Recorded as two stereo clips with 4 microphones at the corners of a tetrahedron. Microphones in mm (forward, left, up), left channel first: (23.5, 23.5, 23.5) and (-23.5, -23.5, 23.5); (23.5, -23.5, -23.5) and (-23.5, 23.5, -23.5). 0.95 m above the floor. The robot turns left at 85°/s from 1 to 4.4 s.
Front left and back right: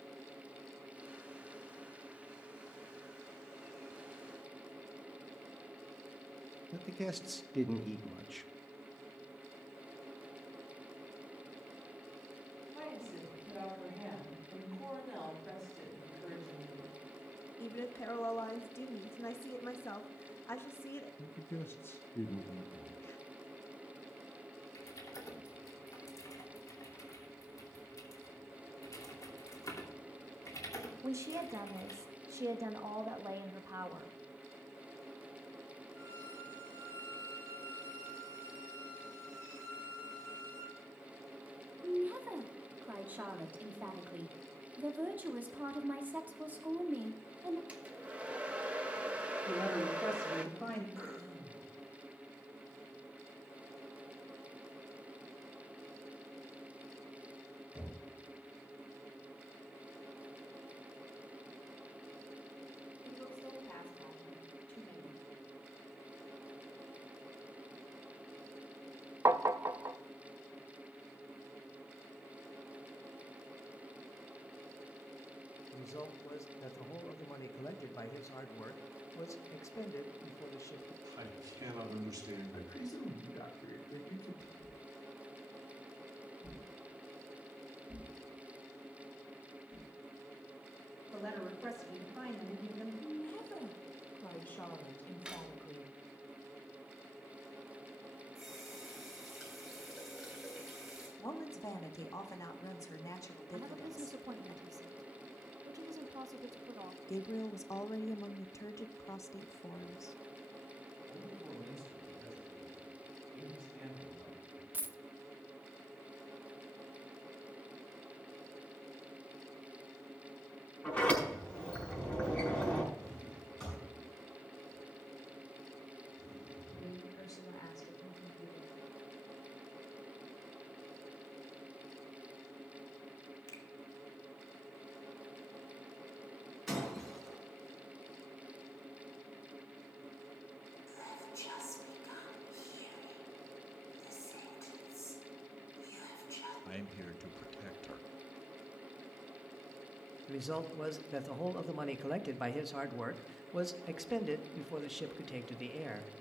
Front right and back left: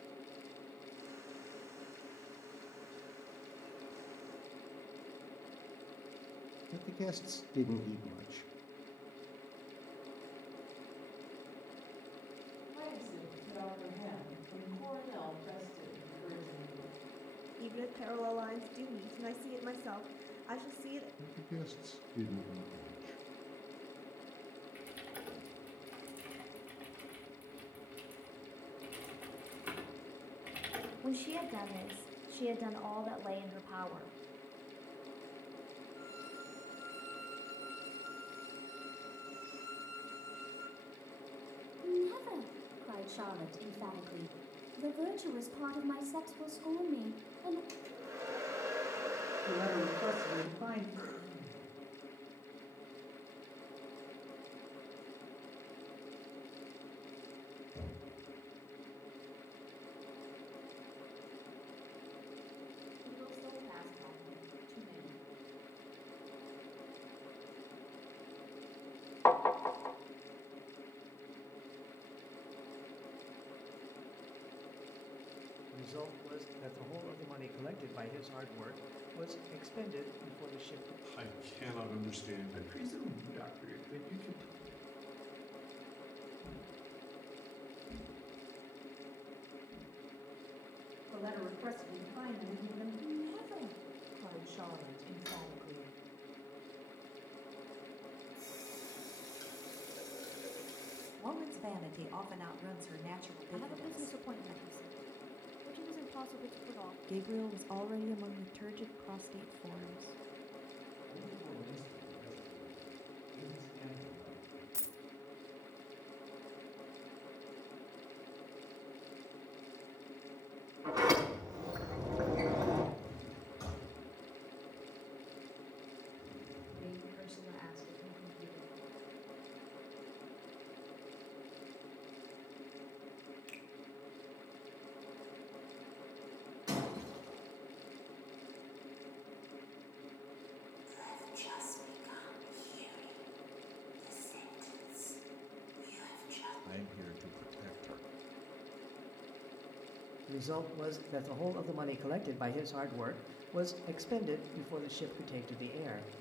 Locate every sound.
6.7 s a man speaking: 45° right, 0.7 m
12.7 s a woman speaking: 40° right, 7.5 m
17.6 s a woman speaking: 90° left, 1.3 m
21.2 s a man speaking: 35° left, 0.6 m
24.8 s typing on a keyboard: 75° left, 2.5 m
31.0 s a woman speaking: 170° right, 1.2 m
36.0 s a violin: 15° right, 5 m
41.8 s a woman speaking: 165° left, 1.7 m
47.7 s a hair dryer: 160° left, 1.3 m
49.5 s a woman speaking: 125° left, 5.5 m
51.0 s throat clearing: 40° right, 7 m
57.7 s knocking: 30° right, 6.5 m
63.0 s a woman speaking: 115° left, 5 m
69.2 s tapping: 100° right, 0.6 m
75.7 s a man speaking: 60° left, 1.1 m
81.0 s a man speaking: 135° right, 2.5 m
82.5 s a man speaking: 40° left, 2 m
84.6 s a whoosh: 155° left, 5 m
91.1 s a woman speaking: 140° left, 4.5 m
93.0 s a woman speaking: 100° left, 1.6 m
95.2 s cutlery clinking: 60° right, 0.7 m
98.3 s a running tap: 50° right, 4.5 m
101.2 s a woman speaking: 75° left, 1.5 m
103.5 s a woman speaking: 115° right, 0.9 m
107.1 s a woman speaking: 75° left, 0.6 m
111.1 s a man speaking: 45° right, 6 m
114.7 s a dropped coin: 170° left, 0.6 m
120.8 s a sliding door: 120° left, 5 m
122.9 s a drawer: 35° right, 6.5 m
126.7 s a woman speaking: 30° left, 3.5 m
133.5 s a finger snap: 20° left, 1.6 m
136.7 s breaking glass: 135° left, 5 m
140.9 s whispering: 5° left, 5.5 m
146.7 s a man speaking: 125° left, 0.6 m
150.3 s a man speaking: 140° left, 1.0 m